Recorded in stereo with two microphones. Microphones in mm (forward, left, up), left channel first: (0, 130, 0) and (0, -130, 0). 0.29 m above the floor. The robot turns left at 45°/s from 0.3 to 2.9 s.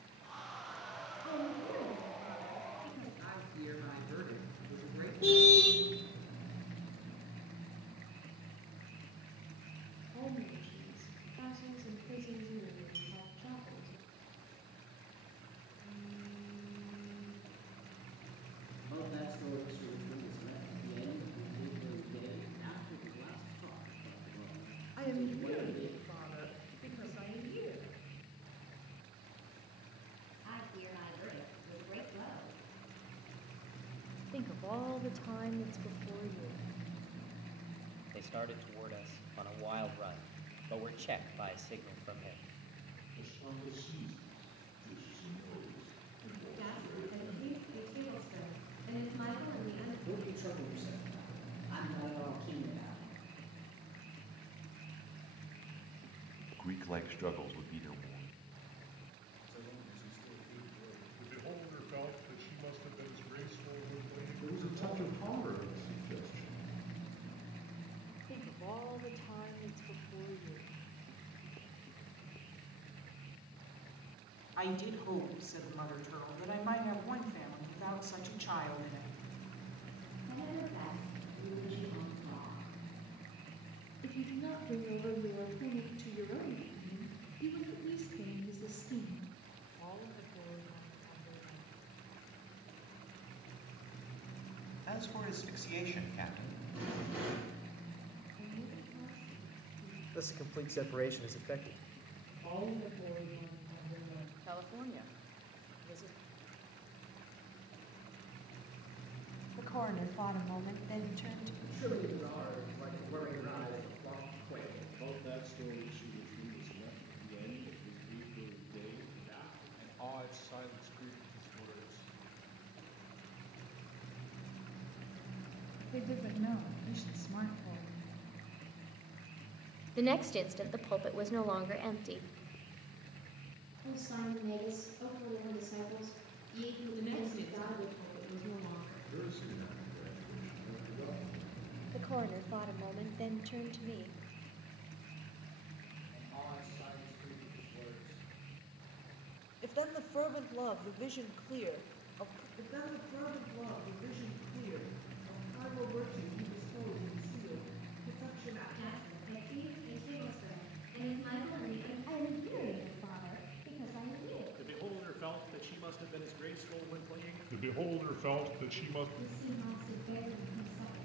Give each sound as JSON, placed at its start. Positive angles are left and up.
{"t": 1.2, "sound": "a woman speaking", "azimuth_deg": 170, "distance_m": 2.5}
{"t": 3.2, "sound": "a woman speaking", "side_deg": -65, "distance_m": 4.0}
{"t": 5.2, "sound": "a car horn", "side_deg": -10, "distance_m": 5.5}
{"t": 10.1, "sound": "a woman speaking", "side_deg": -10, "distance_m": 5.5}
{"t": 12.9, "sound": "a clink", "side_deg": -45, "distance_m": 4.0}
{"t": 15.8, "sound": "a phone buzzing", "side_deg": 5, "distance_m": 3.5}
{"t": 18.8, "sound": "a man speaking", "side_deg": 65, "distance_m": 2.5}
{"t": 25.0, "sound": "a woman speaking", "side_deg": 65, "distance_m": 3.0}
{"t": 30.4, "sound": "a woman speaking", "side_deg": -60, "distance_m": 3.5}
{"t": 34.3, "sound": "a woman speaking", "side_deg": 0, "distance_m": 0.9}
{"t": 38.1, "sound": "a man speaking", "side_deg": -25, "distance_m": 1.1}
{"t": 43.1, "sound": "a man speaking", "side_deg": 35, "distance_m": 8.5}
{"t": 46.6, "sound": "a woman speaking", "side_deg": -50, "distance_m": 2.0}
{"t": 50.0, "sound": "a man speaking", "side_deg": -20, "distance_m": 7.0}
{"t": 56.6, "sound": "a man speaking", "side_deg": 10, "distance_m": 1.4}
{"t": 59.5, "sound": "a man speaking", "side_deg": 45, "distance_m": 4.5}
{"t": 61.2, "sound": "a man speaking", "side_deg": -45, "distance_m": 1.4}
{"t": 64.4, "sound": "a man speaking", "side_deg": 10, "distance_m": 4.0}
{"t": 68.3, "sound": "a woman speaking", "side_deg": 25, "distance_m": 1.1}
{"t": 74.6, "sound": "a woman speaking", "side_deg": 55, "distance_m": 2.5}
{"t": 80.3, "sound": "a woman speaking", "side_deg": -30, "distance_m": 4.5}
{"t": 84.0, "sound": "a woman speaking", "side_deg": 40, "distance_m": 4.5}
{"t": 89.8, "sound": "a woman speaking", "side_deg": 40, "distance_m": 1.7}
{"t": 94.9, "sound": "a man speaking", "side_deg": 40, "distance_m": 2.5}
{"t": 96.7, "sound": "a rattle", "side_deg": -5, "distance_m": 9.0}
{"t": 98.4, "sound": "a woman speaking", "side_deg": 0, "distance_m": 4.0}
{"t": 100.1, "sound": "a man speaking", "side_deg": 10, "distance_m": 0.9}
{"t": 102.4, "sound": "a woman speaking", "side_deg": 25, "distance_m": 8.0}
{"t": 104.4, "sound": "a woman speaking", "side_deg": -15, "distance_m": 1.3}
{"t": 109.6, "sound": "a woman speaking", "side_deg": 30, "distance_m": 1.4}
{"t": 111.6, "sound": "a man speaking", "side_deg": 55, "distance_m": 3.0}
{"t": 114.9, "sound": "a man speaking", "side_deg": 5, "distance_m": 4.0}
{"t": 119.8, "sound": "a man speaking", "side_deg": 15, "distance_m": 2.0}
{"t": 125.8, "sound": "a woman speaking", "side_deg": 35, "distance_m": 2.0}
{"t": 130.0, "sound": "a woman speaking", "side_deg": 0, "distance_m": 0.9}
{"t": 133.8, "sound": "a woman speaking", "side_deg": -30, "distance_m": 6.5}
{"t": 136.9, "sound": "a woman speaking", "side_deg": 30, "distance_m": 3.0}
{"t": 139.1, "sound": "a man speaking", "side_deg": -40, "distance_m": 5.5}
{"t": 141.9, "sound": "a woman speaking", "side_deg": -25, "distance_m": 1.0}
{"t": 146.1, "sound": "a man speaking", "side_deg": 30, "distance_m": 10.0}
{"t": 149.6, "sound": "a woman speaking", "side_deg": 25, "distance_m": 1.0}
{"t": 152.6, "sound": "a woman speaking", "side_deg": -5, "distance_m": 4.5}
{"t": 158.8, "sound": "a woman speaking", "side_deg": -45, "distance_m": 4.5}
{"t": 162.1, "sound": "a woman speaking", "side_deg": 10, "distance_m": 2.5}
{"t": 164.6, "sound": "a man speaking", "side_deg": 5, "distance_m": 3.0}
{"t": 167.5, "sound": "a man speaking", "side_deg": -25, "distance_m": 1.3}
{"t": 169.2, "sound": "a woman speaking", "side_deg": -55, "distance_m": 3.0}